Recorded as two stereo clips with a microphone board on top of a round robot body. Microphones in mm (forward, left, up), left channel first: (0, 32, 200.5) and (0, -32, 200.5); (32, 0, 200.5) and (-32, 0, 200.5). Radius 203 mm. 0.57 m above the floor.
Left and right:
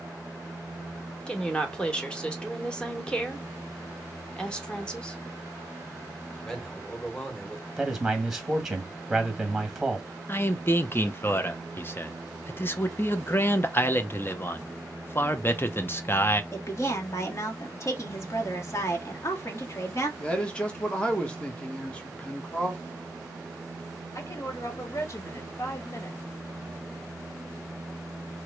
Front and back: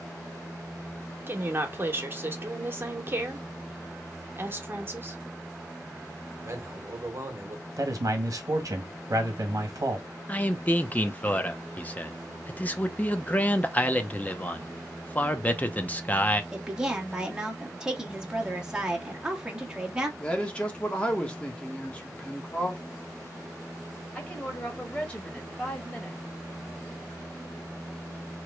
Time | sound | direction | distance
1.3 | a woman speaking | 155° left | 1.3 m
6.4 | a man speaking | 165° left | 1.1 m
7.8 | a man speaking | 170° right | 1.3 m
10.3 | a man speaking | 55° left | 0.8 m
16.5 | a woman speaking | 105° left | 1.3 m
20.2 | a man speaking | 40° left | 1.3 m
24.1 | a woman speaking | 65° left | 1.6 m